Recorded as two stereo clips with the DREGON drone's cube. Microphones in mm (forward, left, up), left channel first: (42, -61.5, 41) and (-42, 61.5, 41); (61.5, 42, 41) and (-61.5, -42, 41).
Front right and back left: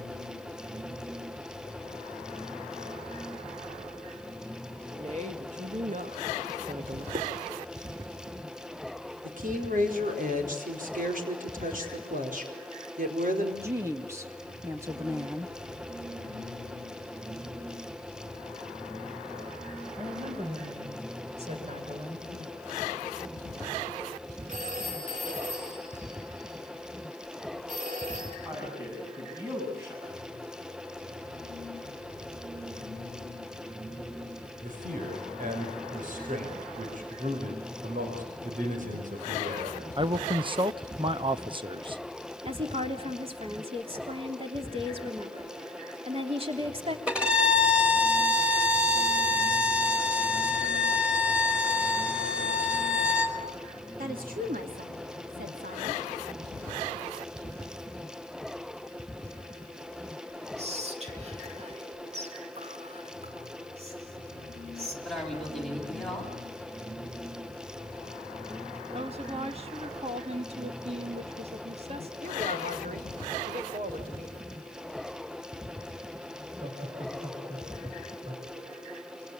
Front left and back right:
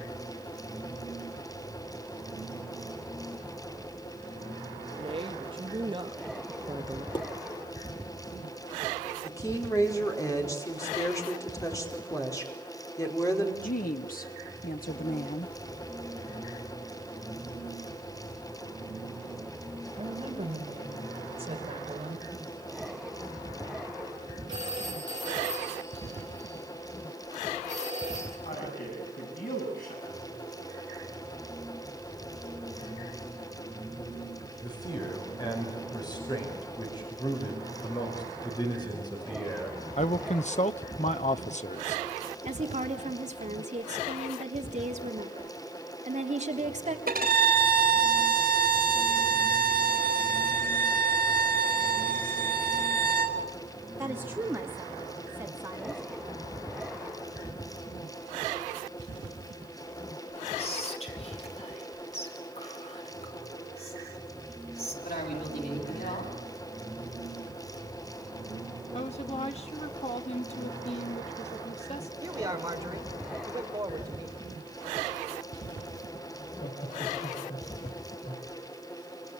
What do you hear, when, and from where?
5.0 s a woman speaking: 160° left, 1.9 m; by 7.0 s 140° left, 0.7 m
7.2 s dishes clattering: 95° left, 2.5 m
9.2 s a woman speaking: 100° left, 4.5 m
13.6 s a woman speaking: 50° left, 1.0 m
20.0 s a woman speaking: 165° left, 5 m
24.5 s a phone ringing: 155° left, 7.5 m
28.4 s a man speaking: 50° left, 8.5 m
34.6 s a man speaking: 95° left, 5.5 m
40.0 s a man speaking: 70° left, 1.0 m
42.4 s a woman speaking: 175° left, 3.5 m
47.1 s a violin: 155° right, 3.5 m
54.0 s a woman speaking: 140° left, 2 m
60.6 s whispering: 80° left, 4.5 m
65.0 s a man speaking: 35° left, 9 m
68.9 s a woman speaking: 80° left, 1.7 m
72.2 s a man speaking: 145° left, 4 m
76.4 s laughter: 65° left, 5.5 m